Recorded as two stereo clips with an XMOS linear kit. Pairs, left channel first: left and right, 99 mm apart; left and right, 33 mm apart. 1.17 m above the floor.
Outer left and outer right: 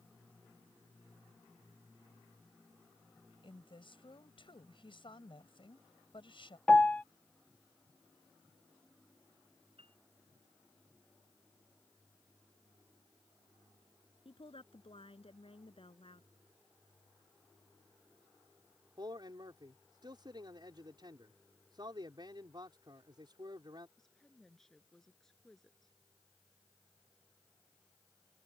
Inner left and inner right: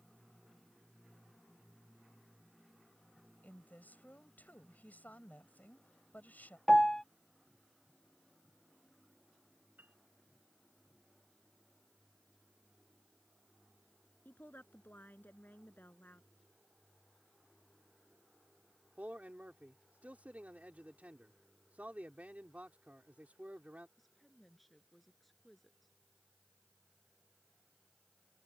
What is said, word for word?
In this room, too, he saw nothing but a shadow. He pulled up the blind and rang the bell loudly. Fuller and Murphy, still sitting on the edge of the tender, saw the abandoned boxcar as they swerved around. His penmanship was exquisite.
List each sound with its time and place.
3.4 s a woman speaking: 60° left (ahead or behind)
6.7 s a piano: 10° left (ahead or behind)
9.8 s a piano: 85° right
14.2 s a woman speaking: 70° left (ahead or behind)
19.0 s a man speaking: 50° right (ahead or behind)
24.0 s a woman speaking: 5° left (ahead or behind)